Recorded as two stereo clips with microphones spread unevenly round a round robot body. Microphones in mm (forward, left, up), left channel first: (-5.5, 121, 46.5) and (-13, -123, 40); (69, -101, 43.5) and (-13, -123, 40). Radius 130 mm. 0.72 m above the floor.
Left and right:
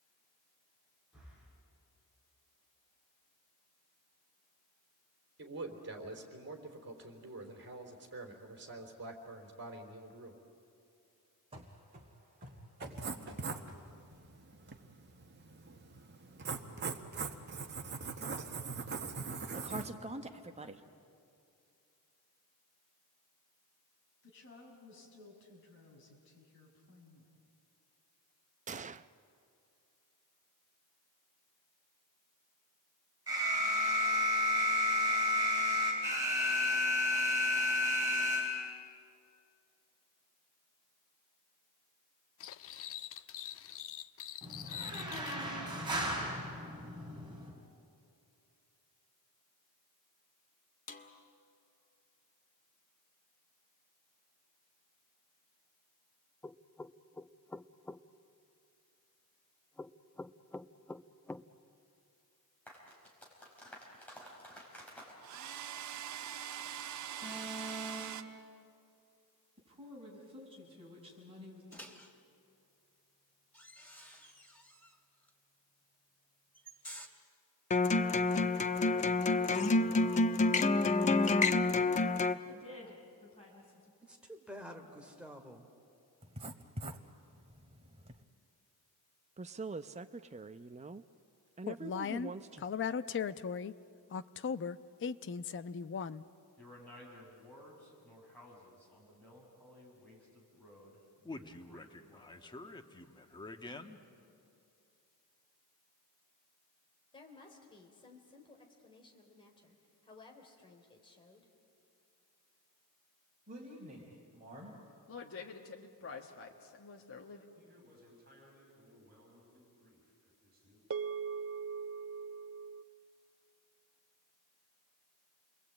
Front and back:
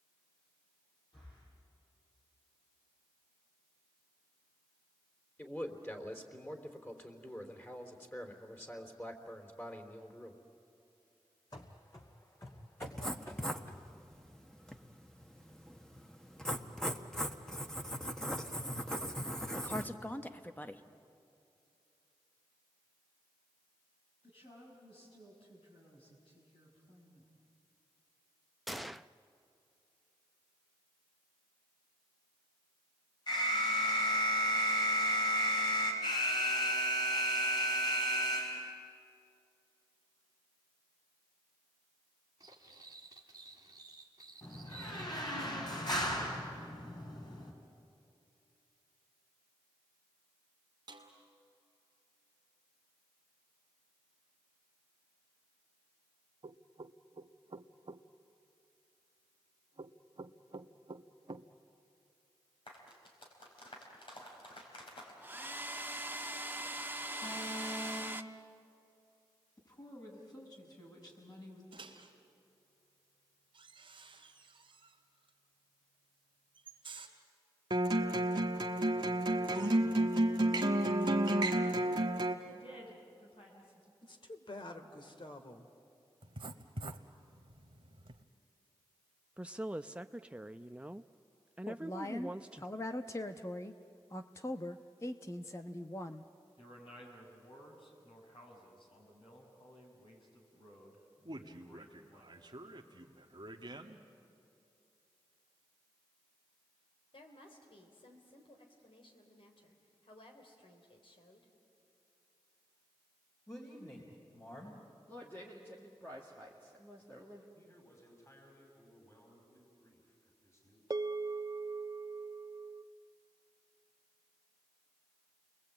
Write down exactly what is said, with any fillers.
It would, doubtless, be more difficult to endure than Howell's experiment over Silas Blackburn's body in the old room. The cards have gone to everybody. The child was still too drowsy to hear plainly. Through which the money was. It's too bad of Gustavo. Priscilla's secretary, you know, and Fort everyone Lyon, who wants to. Colorado Territory, October eighteen seventy-one. There were neither wharves nor houses on the melancholy wasted road. Would you recognize her if you met her again? There must be some simple explanation of the matter, however strange it showed. Good evening, Marm. Lord David attended prize fights and was their living. Peter was entirely overwhelmed with grief at this news.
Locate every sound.
1.1 s breathing: 5° right, 8.5 m
5.4 s a man speaking: 50° right, 3.5 m
11.5 s running footsteps: 25° right, 2.5 m; by 13.8 s 45° right, 4 m
12.8 s writing: 70° right, 1.5 m
19.6 s a woman speaking: 45° right, 1.3 m
24.2 s a woman speaking: 45° left, 6 m
28.7 s a gunshot: 80° right, 0.6 m
33.3 s an alarm: 15° right, 5.5 m
36.0 s an alarm: 15° right, 4.5 m
42.4 s cutlery clinking: 125° left, 0.6 m
44.4 s a door slam: 20° right, 4.5 m
50.9 s a snare drum: 145° left, 1.8 m
56.4 s knocking: 170° left, 0.5 m
62.7 s a clap: 5° left, 5 m
65.2 s a hair dryer: 95° right, 1.0 m
67.2 s an alarm: 20° right, 8 m
69.6 s a woman speaking: 25° right, 6.5 m
71.7 s a microwave: 175° left, 2 m
77.7 s a guitar: 150° left, 0.8 m
82.5 s a woman speaking: 20° left, 6 m
84.0 s a woman speaking: 5° right, 2.5 m
86.2 s writing: 160° right, 0.9 m
89.4 s a woman speaking: 105° right, 0.5 m
91.7 s a woman speaking: 65° left, 0.7 m
96.6 s a man speaking: 5° left, 6.5 m
101.2 s a man speaking: 160° left, 1.4 m
107.1 s a woman speaking: 15° left, 3.5 m
113.5 s a man speaking: 30° right, 4 m
115.1 s a woman speaking: 85° left, 1.7 m
117.5 s a man speaking: 40° right, 5 m
120.9 s a bell: 120° right, 0.6 m